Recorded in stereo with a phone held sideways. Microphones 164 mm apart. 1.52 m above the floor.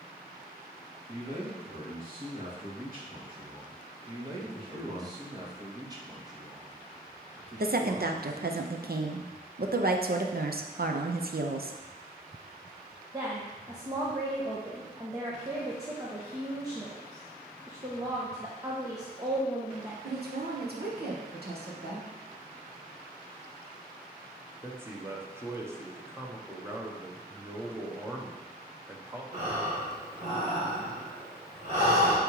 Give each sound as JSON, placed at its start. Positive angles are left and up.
{"t": 1.1, "sound": "a man speaking", "side_deg": -55, "distance_m": 2.5}
{"t": 4.1, "sound": "a man speaking", "side_deg": -20, "distance_m": 1.4}
{"t": 7.6, "sound": "a woman speaking", "side_deg": -70, "distance_m": 0.6}
{"t": 13.1, "sound": "a woman speaking", "side_deg": -20, "distance_m": 0.9}
{"t": 20.0, "sound": "a woman speaking", "side_deg": -70, "distance_m": 1.3}
{"t": 24.6, "sound": "a man speaking", "side_deg": -15, "distance_m": 1.0}
{"t": 29.3, "sound": "breathing", "side_deg": -50, "distance_m": 2.0}